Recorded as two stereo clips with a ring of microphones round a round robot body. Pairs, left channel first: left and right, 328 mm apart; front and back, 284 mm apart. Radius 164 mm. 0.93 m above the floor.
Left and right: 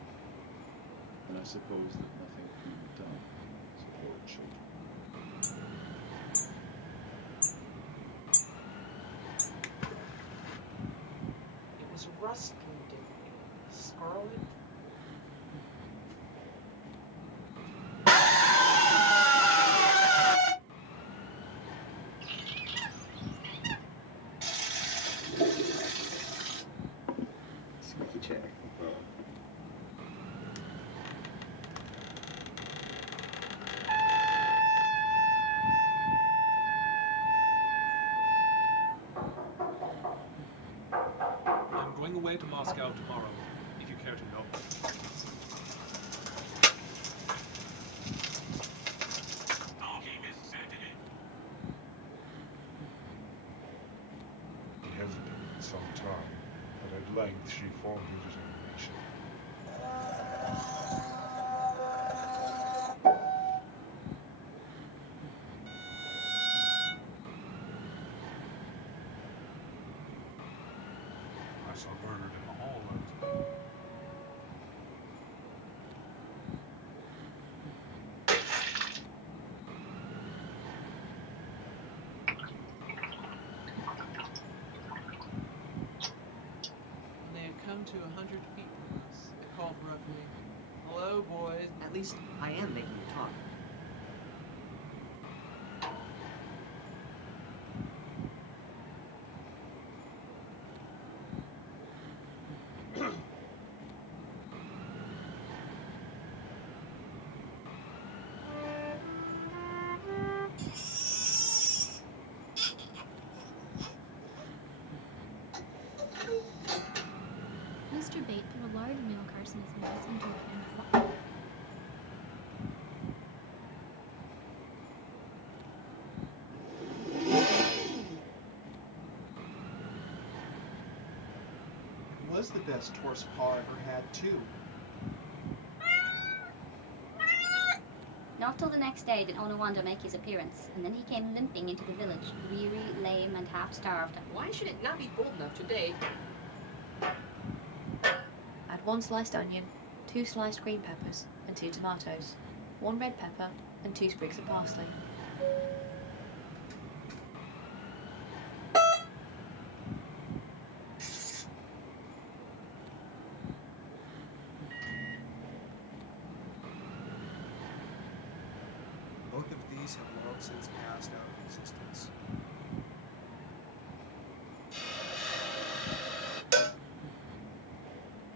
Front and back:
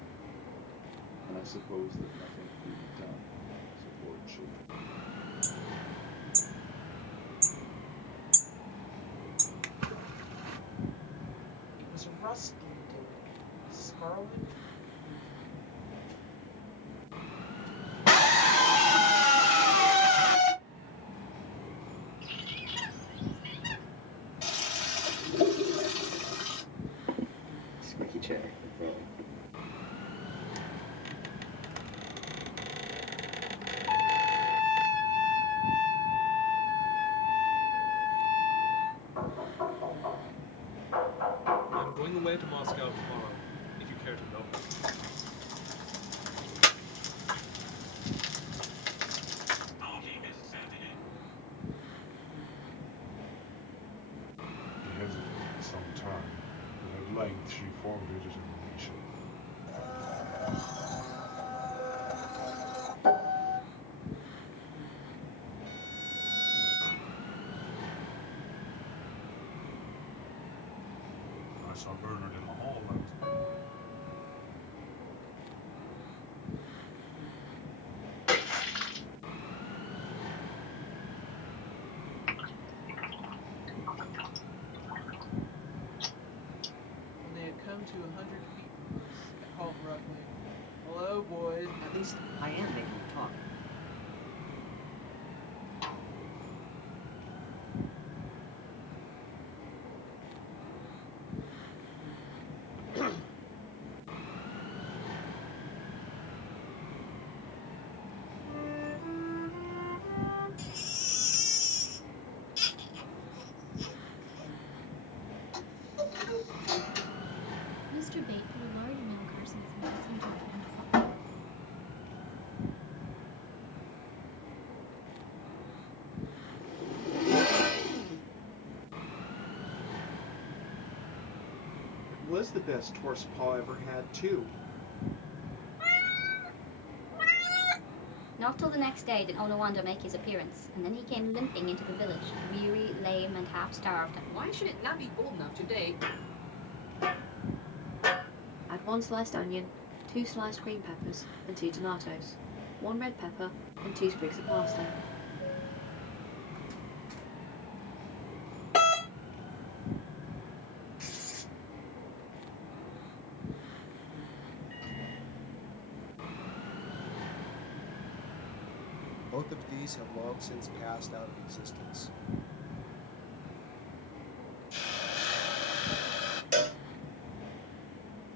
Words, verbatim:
And I suppose that nothing can be done, said Lord Chiltern. It was a rustling day, scarlet. Squeaky chair, bro. I'm going away to Moscow tomorrow, if you care to know. He hesitated some time, but at length she formed her determination. I saw Bernard in the hall. I was... When they had come to a hundred feet from us, I called gruffly, "Hello, boys." At least I am making you talk. Mister Bate put a large nail Carson's nails into a pantry. It was the best horse Pa ever had, too. Not till the next day did Onawandah make his appearance, and then he came limping into the village, weary, lame, and half-starved. Why should it not be bold enough today? Add one sliced onion, two sliced green peppers, and two tomatoes, one red pepper, and two sprigs of parsley. Both of these have long since passed out of existence.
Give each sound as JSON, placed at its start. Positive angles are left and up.
{"t": 1.3, "sound": "a man speaking", "azimuth_deg": -105, "distance_m": 0.8}
{"t": 5.4, "sound": "hammering", "azimuth_deg": 175, "distance_m": 0.8}
{"t": 9.6, "sound": "a splash", "azimuth_deg": 145, "distance_m": 0.6}
{"t": 11.8, "sound": "a woman speaking", "azimuth_deg": -65, "distance_m": 3.0}
{"t": 14.5, "sound": "a whoosh", "azimuth_deg": -10, "distance_m": 0.9}
{"t": 18.1, "sound": "a scream", "azimuth_deg": -40, "distance_m": 1.4}
{"t": 22.2, "sound": "a bird", "azimuth_deg": -115, "distance_m": 1.2}
{"t": 24.4, "sound": "a toilet flushing", "azimuth_deg": -55, "distance_m": 3.5}
{"t": 27.1, "sound": "a squeak", "azimuth_deg": 130, "distance_m": 0.6}
{"t": 33.9, "sound": "a trumpet", "azimuth_deg": -30, "distance_m": 3.5}
{"t": 39.1, "sound": "knocking", "azimuth_deg": -50, "distance_m": 1.8}
{"t": 41.8, "sound": "a man speaking", "azimuth_deg": -50, "distance_m": 0.8}
{"t": 44.5, "sound": "frying", "azimuth_deg": -30, "distance_m": 2.0}
{"t": 49.8, "sound": "whispering", "azimuth_deg": -75, "distance_m": 1.1}
{"t": 54.8, "sound": "a man speaking", "azimuth_deg": -90, "distance_m": 1.5}
{"t": 59.7, "sound": "a blender", "azimuth_deg": -70, "distance_m": 1.3}
{"t": 63.0, "sound": "a piano", "azimuth_deg": -25, "distance_m": 1.8}
{"t": 65.7, "sound": "a violin", "azimuth_deg": -125, "distance_m": 1.0}
{"t": 71.6, "sound": "a man speaking", "azimuth_deg": -35, "distance_m": 3.5}
{"t": 73.2, "sound": "a piano", "azimuth_deg": -55, "distance_m": 2.5}
{"t": 78.3, "sound": "a splash", "azimuth_deg": -85, "distance_m": 1.5}
{"t": 82.3, "sound": "a gasp", "azimuth_deg": -50, "distance_m": 2.5}
{"t": 87.2, "sound": "a woman speaking", "azimuth_deg": -100, "distance_m": 0.9}
{"t": 91.8, "sound": "a man speaking", "azimuth_deg": -135, "distance_m": 0.8}
{"t": 95.8, "sound": "a snare drum", "azimuth_deg": -30, "distance_m": 2.5}
{"t": 102.8, "sound": "a cough", "azimuth_deg": 45, "distance_m": 0.6}
{"t": 108.4, "sound": "a flute", "azimuth_deg": -70, "distance_m": 1.3}
{"t": 110.6, "sound": "a baby crying", "azimuth_deg": -35, "distance_m": 2.5}
{"t": 115.5, "sound": "a chime", "azimuth_deg": -50, "distance_m": 2.5}
{"t": 117.9, "sound": "a woman speaking", "azimuth_deg": -135, "distance_m": 0.6}
{"t": 119.8, "sound": "a sliding door", "azimuth_deg": -50, "distance_m": 2.0}
{"t": 126.5, "sound": "a zipper", "azimuth_deg": -40, "distance_m": 0.6}
{"t": 132.1, "sound": "a man speaking", "azimuth_deg": -100, "distance_m": 1.1}
{"t": 135.8, "sound": "a cat meowing", "azimuth_deg": 60, "distance_m": 0.6}
{"t": 138.4, "sound": "a woman speaking", "azimuth_deg": -50, "distance_m": 1.1}
{"t": 144.3, "sound": "a man speaking", "azimuth_deg": -75, "distance_m": 1.9}
{"t": 146.0, "sound": "footsteps", "azimuth_deg": -30, "distance_m": 2.0}
{"t": 148.7, "sound": "a woman speaking", "azimuth_deg": -100, "distance_m": 1.1}
{"t": 154.5, "sound": "a chime", "azimuth_deg": -150, "distance_m": 1.4}
{"t": 158.7, "sound": "a doorbell", "azimuth_deg": -25, "distance_m": 0.6}
{"t": 161.0, "sound": "writing", "azimuth_deg": -90, "distance_m": 1.5}
{"t": 164.7, "sound": "a microwave", "azimuth_deg": -85, "distance_m": 1.1}
{"t": 169.3, "sound": "a man speaking", "azimuth_deg": 70, "distance_m": 0.6}
{"t": 174.7, "sound": "a hiss", "azimuth_deg": 0, "distance_m": 0.7}
{"t": 176.5, "sound": "a cowbell", "azimuth_deg": -120, "distance_m": 0.7}